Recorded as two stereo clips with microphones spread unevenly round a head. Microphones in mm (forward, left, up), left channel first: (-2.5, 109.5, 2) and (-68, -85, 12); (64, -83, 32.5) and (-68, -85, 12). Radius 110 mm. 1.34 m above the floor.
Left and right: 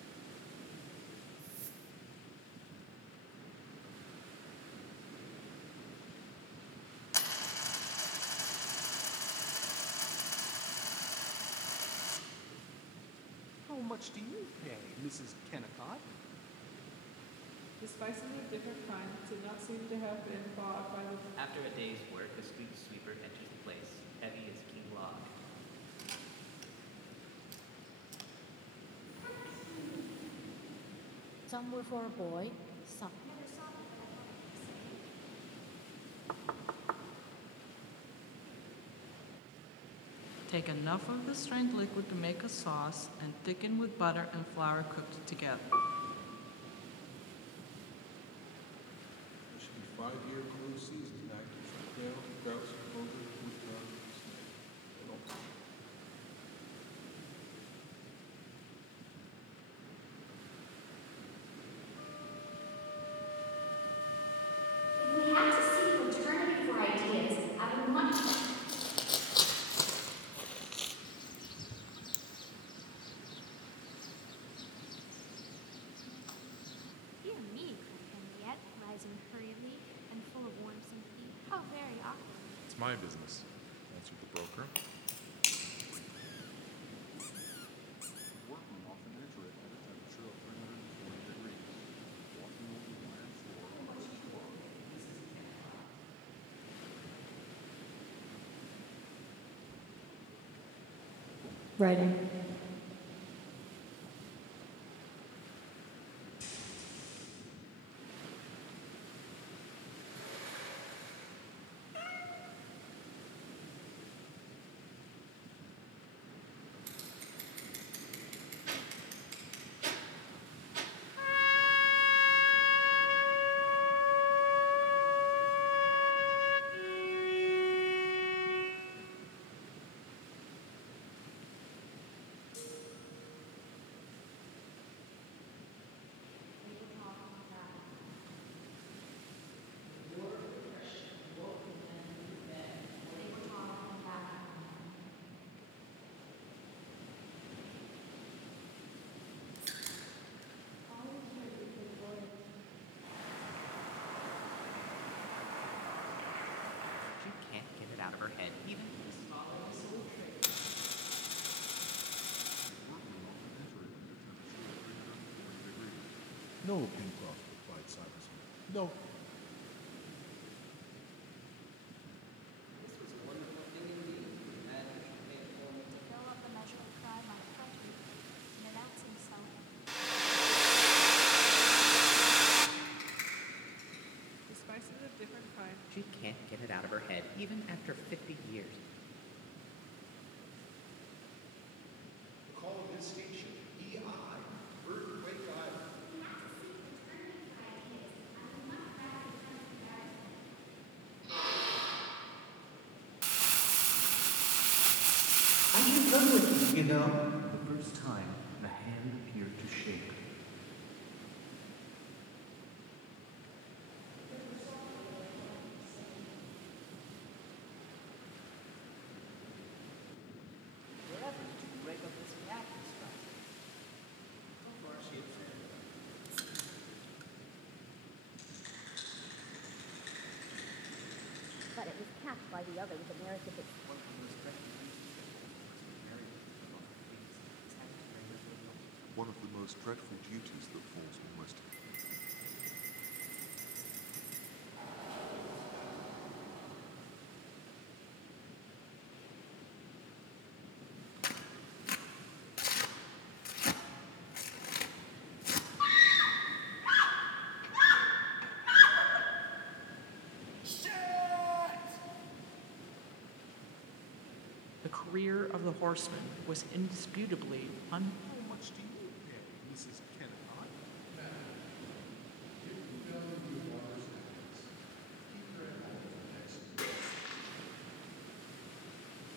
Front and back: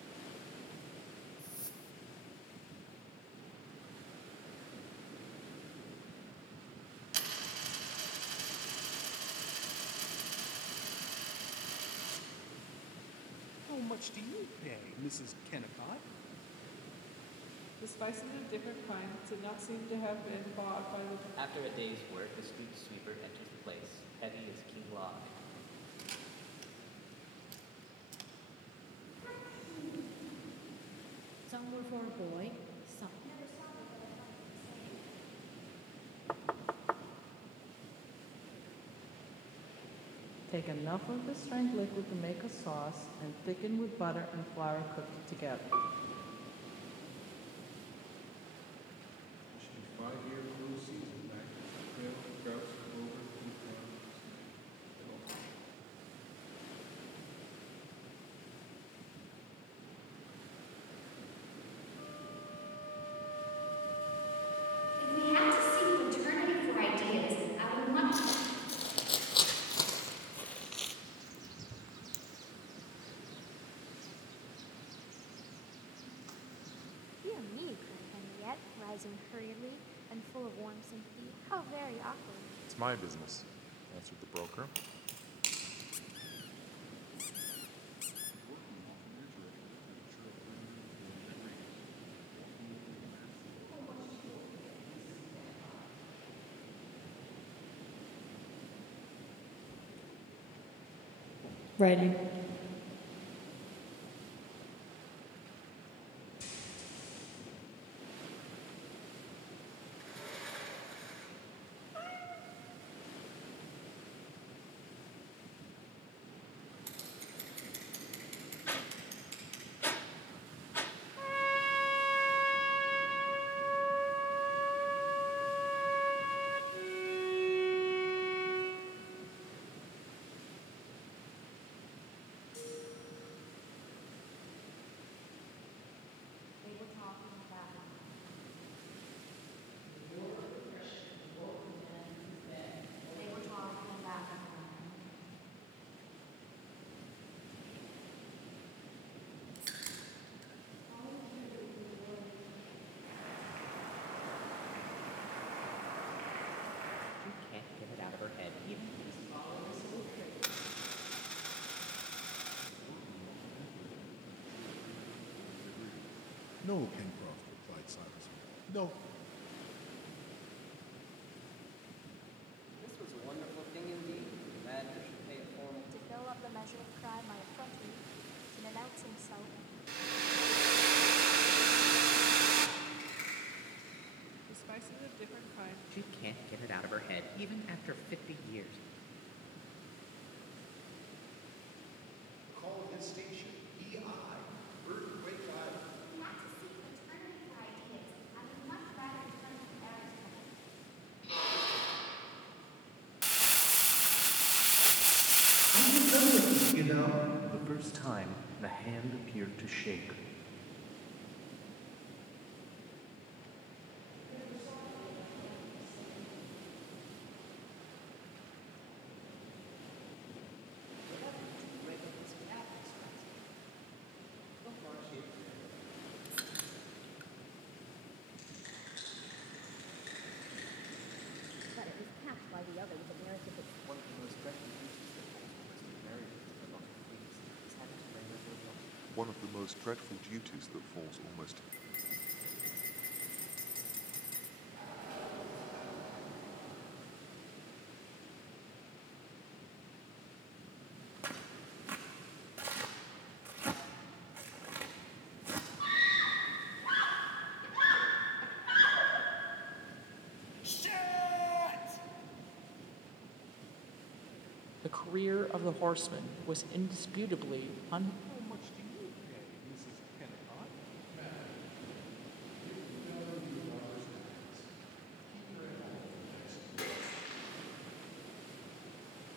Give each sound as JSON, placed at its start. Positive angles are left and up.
{"t": 1.4, "sound": "a whoosh", "azimuth_deg": -60, "distance_m": 1.2}
{"t": 7.1, "sound": "a dropped coin", "azimuth_deg": 145, "distance_m": 1.6}
{"t": 13.7, "sound": "a man speaking", "azimuth_deg": -20, "distance_m": 0.7}
{"t": 17.8, "sound": "a woman speaking", "azimuth_deg": -40, "distance_m": 2.0}
{"t": 21.4, "sound": "a man speaking", "azimuth_deg": -125, "distance_m": 2.0}
{"t": 26.0, "sound": "a camera shutter", "azimuth_deg": -160, "distance_m": 1.8}
{"t": 29.1, "sound": "a child speaking", "azimuth_deg": 75, "distance_m": 6.0}
{"t": 31.5, "sound": "a woman speaking", "azimuth_deg": 140, "distance_m": 1.4}
{"t": 33.2, "sound": "a woman speaking", "azimuth_deg": 55, "distance_m": 4.0}
{"t": 36.3, "sound": "knocking", "azimuth_deg": -85, "distance_m": 0.6}
{"t": 40.5, "sound": "a woman speaking", "azimuth_deg": 80, "distance_m": 0.9}
{"t": 45.7, "sound": "a piano", "azimuth_deg": 140, "distance_m": 1.0}
{"t": 49.5, "sound": "a man speaking", "azimuth_deg": 130, "distance_m": 2.5}
{"t": 55.3, "sound": "a gunshot", "azimuth_deg": -20, "distance_m": 1.2}
{"t": 62.0, "sound": "a flute", "azimuth_deg": 35, "distance_m": 0.9}
{"t": 65.0, "sound": "a woman speaking", "azimuth_deg": 0, "distance_m": 8.0}
{"t": 68.1, "sound": "footsteps", "azimuth_deg": 10, "distance_m": 2.5}
{"t": 71.0, "sound": "a bird", "azimuth_deg": 130, "distance_m": 0.6}
{"t": 77.2, "sound": "a woman speaking", "azimuth_deg": -110, "distance_m": 1.0}
{"t": 82.6, "sound": "a man speaking", "azimuth_deg": -125, "distance_m": 0.7}
{"t": 84.4, "sound": "footsteps", "azimuth_deg": 170, "distance_m": 1.7}
{"t": 85.9, "sound": "a squeak", "azimuth_deg": -10, "distance_m": 0.6}
{"t": 88.4, "sound": "a man speaking", "azimuth_deg": 145, "distance_m": 1.3}
{"t": 93.7, "sound": "a man speaking", "azimuth_deg": 90, "distance_m": 5.0}
{"t": 99.7, "sound": "writing", "azimuth_deg": -30, "distance_m": 1.0}
{"t": 106.4, "sound": "frying", "azimuth_deg": 15, "distance_m": 4.5}
{"t": 110.0, "sound": "a sliding door", "azimuth_deg": -85, "distance_m": 6.0}
{"t": 111.9, "sound": "a cat meowing", "azimuth_deg": 55, "distance_m": 1.3}
{"t": 116.9, "sound": "scissors", "azimuth_deg": -140, "distance_m": 5.5}
{"t": 118.7, "sound": "a whoosh", "azimuth_deg": -65, "distance_m": 1.1}
{"t": 121.2, "sound": "a trumpet", "azimuth_deg": 85, "distance_m": 0.8}
{"t": 126.7, "sound": "a violin", "azimuth_deg": 85, "distance_m": 5.5}
{"t": 132.5, "sound": "a chime", "azimuth_deg": 30, "distance_m": 4.0}
{"t": 136.6, "sound": "a woman speaking", "azimuth_deg": -50, "distance_m": 2.5}
{"t": 139.8, "sound": "a woman speaking", "azimuth_deg": -20, "distance_m": 9.5}
{"t": 143.2, "sound": "a woman speaking", "azimuth_deg": -105, "distance_m": 9.5}
{"t": 149.6, "sound": "a crack", "azimuth_deg": -165, "distance_m": 3.5}
{"t": 150.9, "sound": "a woman speaking", "azimuth_deg": 180, "distance_m": 3.5}
{"t": 153.0, "sound": "boiling", "azimuth_deg": -170, "distance_m": 10.0}
{"t": 157.2, "sound": "a man speaking", "azimuth_deg": 65, "distance_m": 0.9}
{"t": 159.0, "sound": "a woman speaking", "azimuth_deg": 45, "distance_m": 2.5}
{"t": 160.4, "sound": "a dropped coin", "azimuth_deg": 50, "distance_m": 0.6}
{"t": 162.8, "sound": "a man speaking", "azimuth_deg": 45, "distance_m": 1.4}
{"t": 166.6, "sound": "a man speaking", "azimuth_deg": 20, "distance_m": 0.6}
{"t": 172.8, "sound": "a man speaking", "azimuth_deg": -75, "distance_m": 3.5}
{"t": 175.9, "sound": "a woman speaking", "azimuth_deg": -110, "distance_m": 1.4}
{"t": 179.9, "sound": "a hair dryer", "azimuth_deg": 165, "distance_m": 1.0}
{"t": 182.8, "sound": "a rattle", "azimuth_deg": 55, "distance_m": 7.5}
{"t": 184.5, "sound": "a woman speaking", "azimuth_deg": -155, "distance_m": 0.9}
{"t": 185.9, "sound": "a man speaking", "azimuth_deg": 15, "distance_m": 0.8}
{"t": 192.5, "sound": "a man speaking", "azimuth_deg": -160, "distance_m": 4.5}
{"t": 195.9, "sound": "a woman speaking", "azimuth_deg": -65, "distance_m": 9.5}
{"t": 201.2, "sound": "a drill", "azimuth_deg": -40, "distance_m": 8.0}
{"t": 203.2, "sound": "crumpling", "azimuth_deg": -90, "distance_m": 1.0}
{"t": 205.7, "sound": "a man speaking", "azimuth_deg": 130, "distance_m": 4.0}
{"t": 207.4, "sound": "a man speaking", "azimuth_deg": -90, "distance_m": 1.4}
{"t": 214.2, "sound": "a woman speaking", "azimuth_deg": -160, "distance_m": 7.0}
{"t": 221.1, "sound": "a man speaking", "azimuth_deg": 170, "distance_m": 3.0}
{"t": 224.6, "sound": "a man speaking", "azimuth_deg": 100, "distance_m": 4.5}
{"t": 226.2, "sound": "a crack", "azimuth_deg": -95, "distance_m": 1.5}
{"t": 228.4, "sound": "a finger snap", "azimuth_deg": 25, "distance_m": 9.0}
{"t": 231.8, "sound": "a woman speaking", "azimuth_deg": 165, "distance_m": 0.7}
{"t": 233.9, "sound": "a man speaking", "azimuth_deg": -120, "distance_m": 3.0}
{"t": 239.2, "sound": "a man speaking", "azimuth_deg": -95, "distance_m": 0.6}
{"t": 241.7, "sound": "cutlery clinking", "azimuth_deg": -50, "distance_m": 1.8}
{"t": 244.6, "sound": "a sliding door", "azimuth_deg": -170, "distance_m": 7.0}
{"t": 251.2, "sound": "tearing paper", "azimuth_deg": 95, "distance_m": 0.9}
{"t": 255.8, "sound": "a scream", "azimuth_deg": 70, "distance_m": 2.0}
{"t": 260.6, "sound": "a shout", "azimuth_deg": -40, "distance_m": 1.3}
{"t": 264.8, "sound": "a woman speaking", "azimuth_deg": -125, "distance_m": 1.0}
{"t": 268.2, "sound": "a man speaking", "azimuth_deg": 95, "distance_m": 1.1}
{"t": 271.1, "sound": "a man speaking", "azimuth_deg": -150, "distance_m": 9.0}
{"t": 276.8, "sound": "a splash", "azimuth_deg": 35, "distance_m": 3.5}